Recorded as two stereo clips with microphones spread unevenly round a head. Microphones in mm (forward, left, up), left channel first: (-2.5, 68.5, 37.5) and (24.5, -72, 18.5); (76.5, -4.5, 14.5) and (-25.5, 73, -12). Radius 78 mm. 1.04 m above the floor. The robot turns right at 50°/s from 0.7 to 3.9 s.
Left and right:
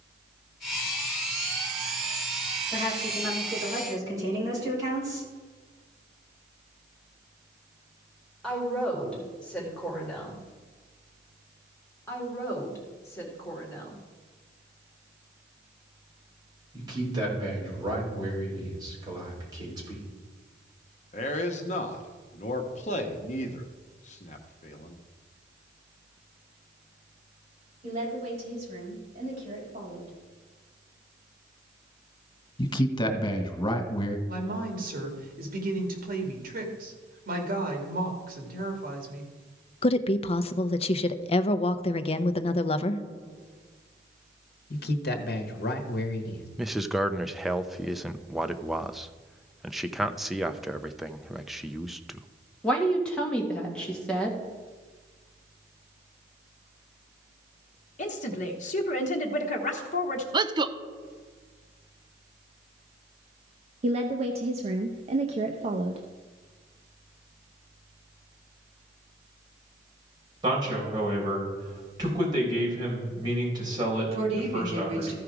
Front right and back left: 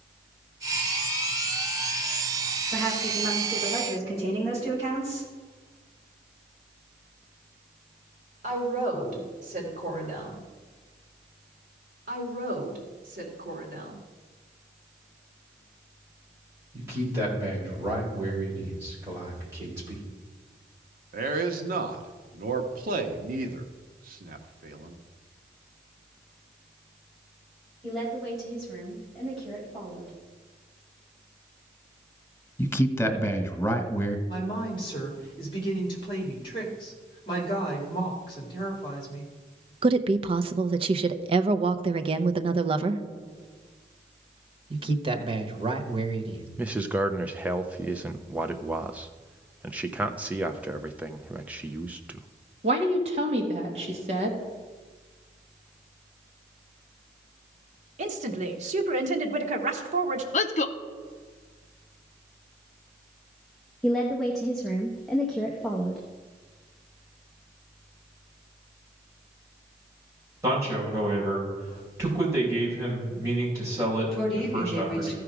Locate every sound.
2.7 s a woman speaking: 155° left, 4 m; by 5.3 s 145° right, 4 m
8.4 s a woman speaking: 175° right, 3.5 m
12.1 s a woman speaking: 175° left, 2.5 m
16.7 s a man speaking: 145° right, 3.5 m
21.1 s a man speaking: 145° left, 1.2 m
27.8 s a woman speaking: 125° right, 5 m
32.6 s a man speaking: 40° left, 1.3 m
34.3 s a woman speaking: 105° right, 2.5 m
39.8 s a woman speaking: 145° left, 0.6 m
44.7 s a man speaking: 110° left, 1.1 m
46.6 s a man speaking: 160° right, 0.5 m
52.6 s a woman speaking: 175° right, 1.7 m
58.0 s a woman speaking: 140° left, 1.3 m
60.3 s a woman speaking: 55° right, 0.6 m
63.8 s a woman speaking: 125° right, 0.7 m
70.4 s a man speaking: 145° right, 4 m
74.1 s a woman speaking: 130° right, 2.5 m